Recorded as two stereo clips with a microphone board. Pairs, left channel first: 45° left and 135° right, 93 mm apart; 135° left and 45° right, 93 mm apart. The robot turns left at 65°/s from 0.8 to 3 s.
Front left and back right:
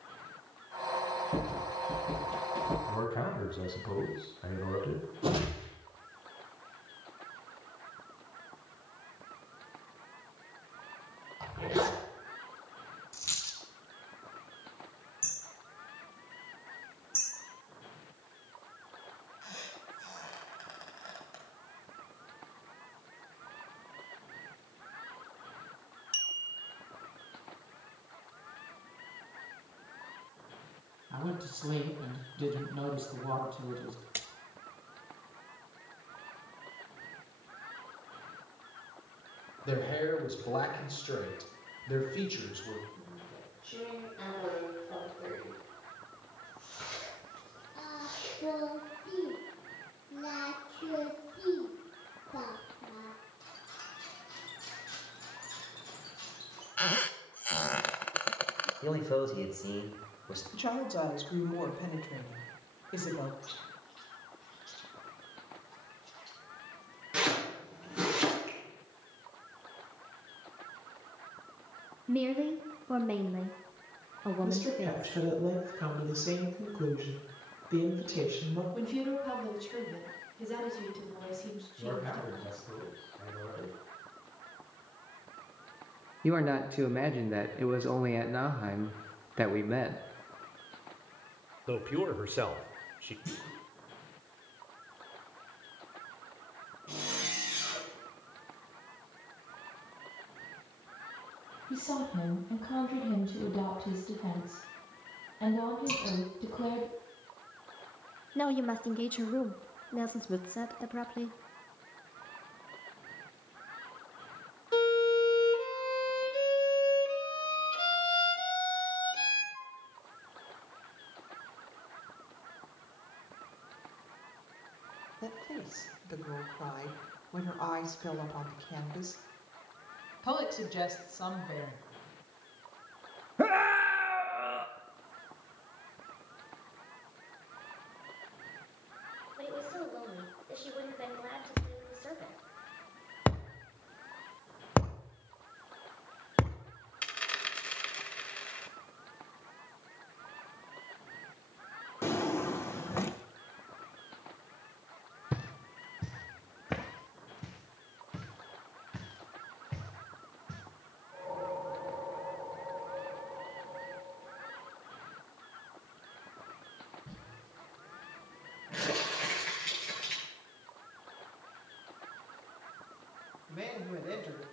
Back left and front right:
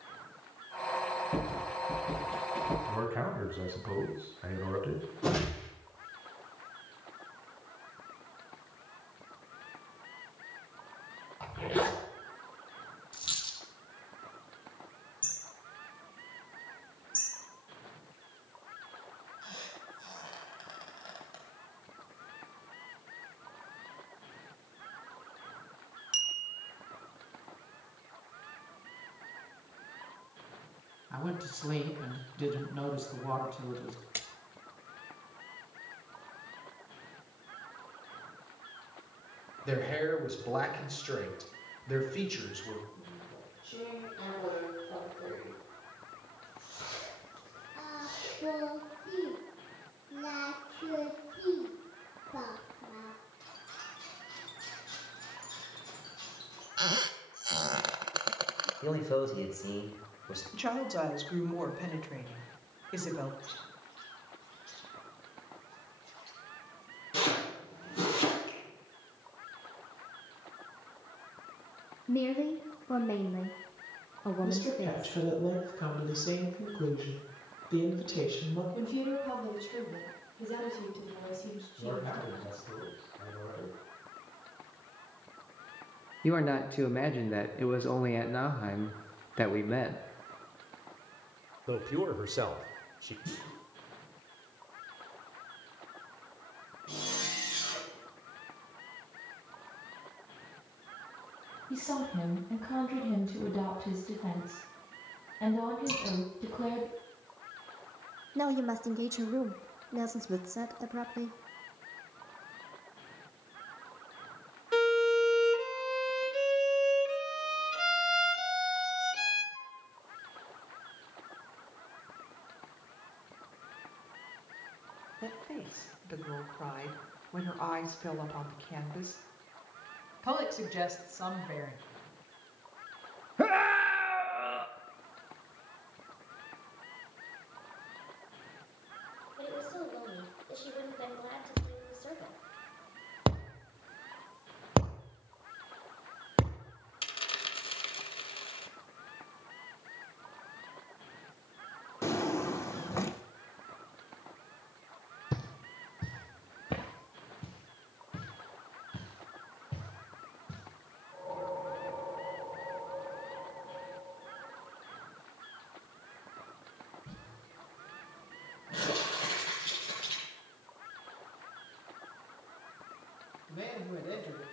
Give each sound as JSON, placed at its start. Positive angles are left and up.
{"t": 1.3, "sound": "a rattle", "azimuth_deg": -80, "distance_m": 5.5}
{"t": 2.9, "sound": "a man speaking", "azimuth_deg": 30, "distance_m": 2.0}
{"t": 5.2, "sound": "a whoosh", "azimuth_deg": -145, "distance_m": 4.0}
{"t": 11.4, "sound": "a zipper", "azimuth_deg": -160, "distance_m": 1.7}
{"t": 13.1, "sound": "a dropped coin", "azimuth_deg": 105, "distance_m": 1.5}
{"t": 15.2, "sound": "hammering", "azimuth_deg": 110, "distance_m": 4.0}
{"t": 19.4, "sound": "a squeak", "azimuth_deg": 100, "distance_m": 2.5}
{"t": 26.1, "sound": "a clink", "azimuth_deg": 35, "distance_m": 1.9}
{"t": 31.1, "sound": "a man speaking", "azimuth_deg": -130, "distance_m": 4.0}
{"t": 34.1, "sound": "a splash", "azimuth_deg": -90, "distance_m": 0.7}
{"t": 39.6, "sound": "a man speaking", "azimuth_deg": 50, "distance_m": 3.0}
{"t": 42.9, "sound": "chewing", "azimuth_deg": 125, "distance_m": 6.5}
{"t": 47.8, "sound": "singing", "azimuth_deg": 70, "distance_m": 4.5}
{"t": 53.4, "sound": "a squeak", "azimuth_deg": 90, "distance_m": 4.0}
{"t": 56.8, "sound": "a squeak", "azimuth_deg": -20, "distance_m": 0.6}
{"t": 58.8, "sound": "a man speaking", "azimuth_deg": 90, "distance_m": 1.9}
{"t": 60.5, "sound": "a woman speaking", "azimuth_deg": 45, "distance_m": 1.8}
{"t": 63.4, "sound": "chewing", "azimuth_deg": 135, "distance_m": 8.5}
{"t": 67.1, "sound": "chopping", "azimuth_deg": 145, "distance_m": 5.5}
{"t": 68.5, "sound": "a finger snap", "azimuth_deg": 165, "distance_m": 8.5}
{"t": 72.1, "sound": "a woman speaking", "azimuth_deg": 160, "distance_m": 1.0}
{"t": 74.4, "sound": "a woman speaking", "azimuth_deg": 170, "distance_m": 5.0}
{"t": 78.7, "sound": "a woman speaking", "azimuth_deg": 135, "distance_m": 6.5}
{"t": 81.8, "sound": "a man speaking", "azimuth_deg": 130, "distance_m": 6.0}
{"t": 86.2, "sound": "a man speaking", "azimuth_deg": 180, "distance_m": 0.7}
{"t": 91.7, "sound": "a man speaking", "azimuth_deg": -75, "distance_m": 1.1}
{"t": 93.2, "sound": "a clunk", "azimuth_deg": 110, "distance_m": 8.5}
{"t": 96.9, "sound": "a zipper", "azimuth_deg": 155, "distance_m": 8.5}
{"t": 101.7, "sound": "a woman speaking", "azimuth_deg": 75, "distance_m": 3.5}
{"t": 105.9, "sound": "dripping", "azimuth_deg": 120, "distance_m": 7.0}
{"t": 108.3, "sound": "a woman speaking", "azimuth_deg": -15, "distance_m": 0.8}
{"t": 114.7, "sound": "a violin", "azimuth_deg": 40, "distance_m": 1.1}
{"t": 119.5, "sound": "a flute", "azimuth_deg": 155, "distance_m": 1.7}
{"t": 125.2, "sound": "a woman speaking", "azimuth_deg": 70, "distance_m": 1.5}
{"t": 130.2, "sound": "a woman speaking", "azimuth_deg": 15, "distance_m": 1.9}
{"t": 133.4, "sound": "a scream", "azimuth_deg": -105, "distance_m": 0.7}
{"t": 139.4, "sound": "a woman speaking", "azimuth_deg": 155, "distance_m": 3.0}
{"t": 141.6, "sound": "a thud", "azimuth_deg": -25, "distance_m": 0.5}
{"t": 147.0, "sound": "a dropped coin", "azimuth_deg": 120, "distance_m": 0.8}
{"t": 152.0, "sound": "a drawer", "azimuth_deg": 95, "distance_m": 0.7}
{"t": 155.3, "sound": "footsteps", "azimuth_deg": 155, "distance_m": 0.7}
{"t": 161.1, "sound": "a whoosh", "azimuth_deg": 150, "distance_m": 8.0}
{"t": 167.1, "sound": "crumpling", "azimuth_deg": 125, "distance_m": 9.0}
{"t": 173.5, "sound": "a man speaking", "azimuth_deg": 145, "distance_m": 3.5}